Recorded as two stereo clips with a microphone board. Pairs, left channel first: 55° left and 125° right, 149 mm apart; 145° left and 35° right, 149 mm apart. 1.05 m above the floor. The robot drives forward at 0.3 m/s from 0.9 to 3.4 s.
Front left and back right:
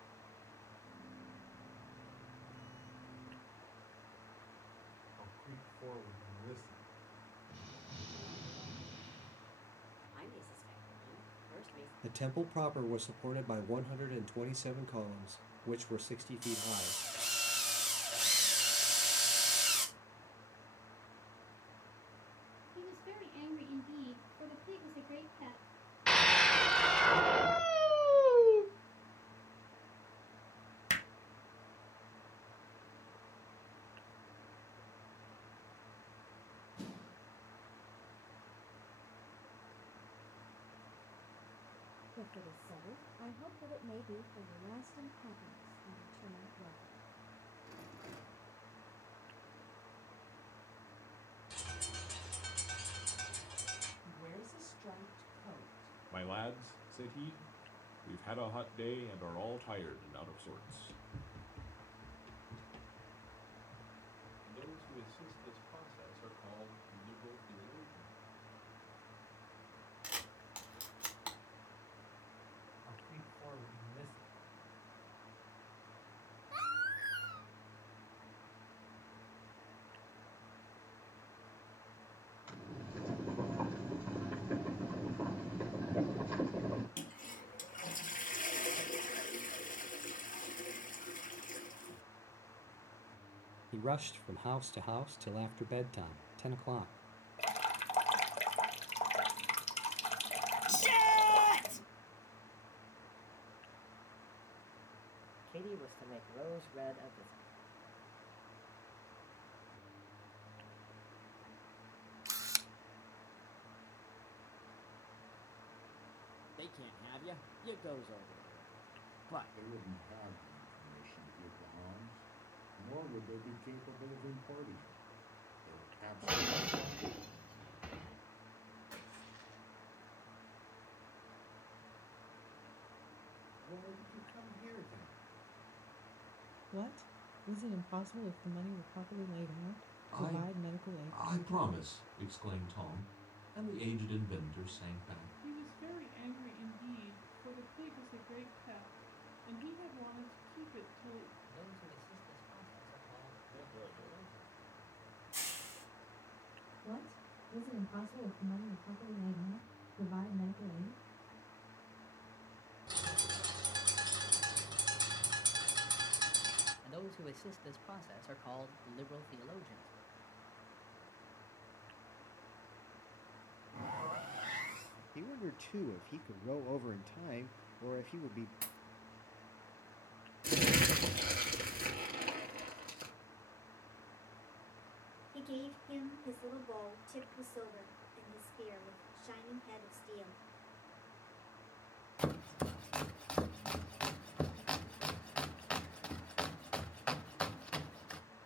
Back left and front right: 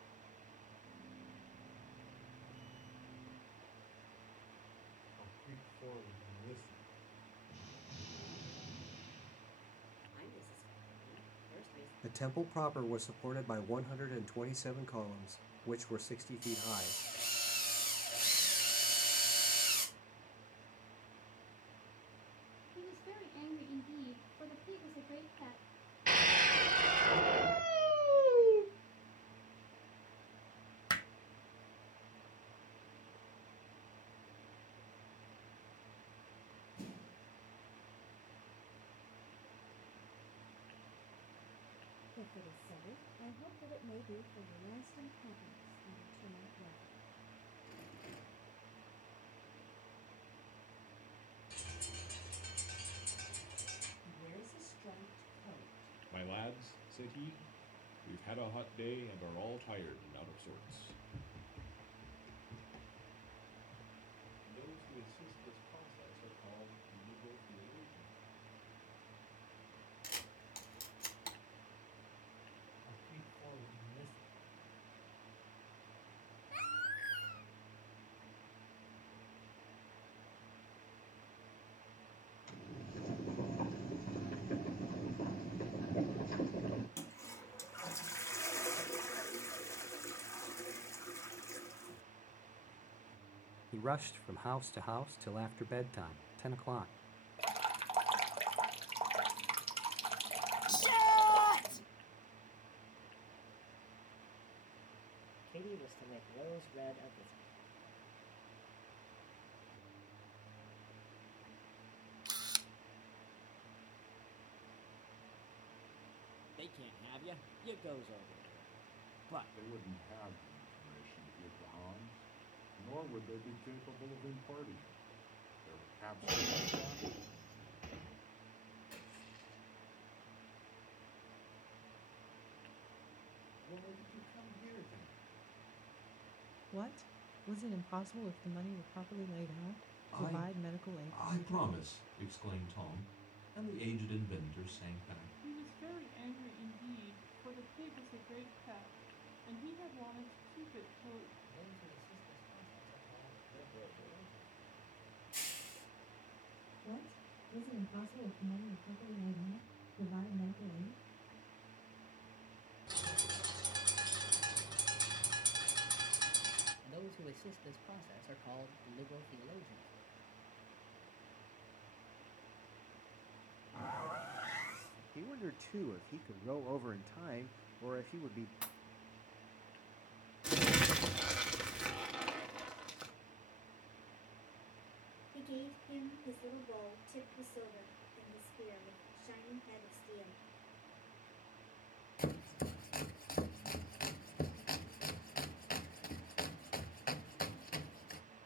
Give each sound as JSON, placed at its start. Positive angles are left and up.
{"t": 5.2, "sound": "a man speaking", "azimuth_deg": 170, "distance_m": 4.0}
{"t": 7.5, "sound": "an explosion", "azimuth_deg": -175, "distance_m": 3.0}
{"t": 10.1, "sound": "a woman speaking", "azimuth_deg": 150, "distance_m": 3.5}
{"t": 12.0, "sound": "a man speaking", "azimuth_deg": -145, "distance_m": 1.0}
{"t": 16.4, "sound": "a drill", "azimuth_deg": 150, "distance_m": 2.0}
{"t": 22.8, "sound": "a woman speaking", "azimuth_deg": -155, "distance_m": 1.8}
{"t": 26.1, "sound": "a scream", "azimuth_deg": -30, "distance_m": 1.6}
{"t": 30.9, "sound": "hammering", "azimuth_deg": 90, "distance_m": 1.0}
{"t": 36.8, "sound": "an explosion", "azimuth_deg": 140, "distance_m": 5.0}
{"t": 42.2, "sound": "a woman speaking", "azimuth_deg": 165, "distance_m": 1.1}
{"t": 47.6, "sound": "a rattle", "azimuth_deg": 170, "distance_m": 1.4}
{"t": 51.5, "sound": "a bird", "azimuth_deg": 145, "distance_m": 4.0}
{"t": 54.0, "sound": "a woman speaking", "azimuth_deg": 140, "distance_m": 4.0}
{"t": 56.1, "sound": "a man speaking", "azimuth_deg": 130, "distance_m": 1.4}
{"t": 60.7, "sound": "running footsteps", "azimuth_deg": -105, "distance_m": 1.5}
{"t": 64.5, "sound": "a man speaking", "azimuth_deg": 140, "distance_m": 5.5}
{"t": 70.0, "sound": "a camera shutter", "azimuth_deg": 155, "distance_m": 2.0}
{"t": 72.8, "sound": "a man speaking", "azimuth_deg": 140, "distance_m": 4.5}
{"t": 76.5, "sound": "a baby crying", "azimuth_deg": 170, "distance_m": 1.0}
{"t": 82.5, "sound": "boiling", "azimuth_deg": 155, "distance_m": 5.0}
{"t": 87.0, "sound": "a toilet flushing", "azimuth_deg": 75, "distance_m": 0.6}
{"t": 93.7, "sound": "a man speaking", "azimuth_deg": -105, "distance_m": 0.7}
{"t": 97.4, "sound": "dripping", "azimuth_deg": 15, "distance_m": 0.9}
{"t": 100.7, "sound": "a shout", "azimuth_deg": 85, "distance_m": 0.6}
{"t": 105.5, "sound": "a man speaking", "azimuth_deg": 160, "distance_m": 1.1}
{"t": 112.2, "sound": "a camera shutter", "azimuth_deg": -75, "distance_m": 0.5}
{"t": 116.6, "sound": "a man speaking", "azimuth_deg": 5, "distance_m": 0.8}
{"t": 119.5, "sound": "a man speaking", "azimuth_deg": -135, "distance_m": 1.7}
{"t": 126.2, "sound": "breaking glass", "azimuth_deg": -45, "distance_m": 1.3}
{"t": 128.9, "sound": "a splash", "azimuth_deg": 165, "distance_m": 5.0}
{"t": 133.6, "sound": "a man speaking", "azimuth_deg": 160, "distance_m": 3.0}
{"t": 136.7, "sound": "a woman speaking", "azimuth_deg": -125, "distance_m": 0.9}
{"t": 140.1, "sound": "a man speaking", "azimuth_deg": 180, "distance_m": 3.5}
{"t": 145.4, "sound": "a woman speaking", "azimuth_deg": -105, "distance_m": 2.5}
{"t": 151.5, "sound": "a man speaking", "azimuth_deg": 140, "distance_m": 5.0}
{"t": 153.5, "sound": "a rattle", "azimuth_deg": 165, "distance_m": 3.5}
{"t": 156.8, "sound": "a woman speaking", "azimuth_deg": 130, "distance_m": 3.5}
{"t": 162.9, "sound": "a bird", "azimuth_deg": -80, "distance_m": 0.9}
{"t": 166.8, "sound": "a man speaking", "azimuth_deg": -35, "distance_m": 0.9}
{"t": 173.7, "sound": "a zipper", "azimuth_deg": -145, "distance_m": 2.5}
{"t": 175.2, "sound": "a man speaking", "azimuth_deg": 35, "distance_m": 0.5}
{"t": 178.6, "sound": "a pop", "azimuth_deg": -115, "distance_m": 0.8}
{"t": 180.4, "sound": "crumpling", "azimuth_deg": -120, "distance_m": 1.8}
{"t": 185.3, "sound": "a woman speaking", "azimuth_deg": 145, "distance_m": 3.5}
{"t": 192.2, "sound": "chopping", "azimuth_deg": 135, "distance_m": 0.7}